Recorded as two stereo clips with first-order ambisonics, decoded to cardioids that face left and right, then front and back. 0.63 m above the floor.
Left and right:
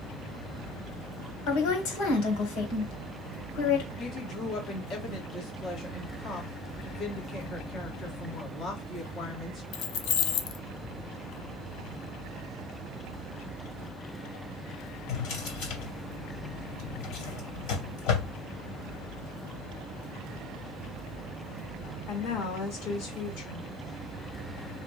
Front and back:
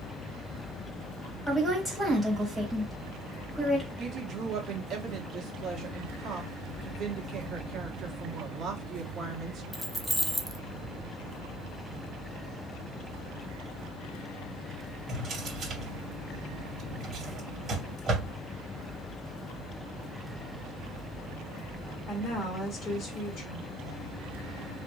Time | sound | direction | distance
1.5 | a woman speaking | 85° left | 2.0 m
4.0 | a woman speaking | 135° left | 1.4 m
9.7 | keys jangling | 85° left | 0.6 m
15.1 | a drawer | 115° left | 2.5 m
22.1 | a woman speaking | 55° left | 1.9 m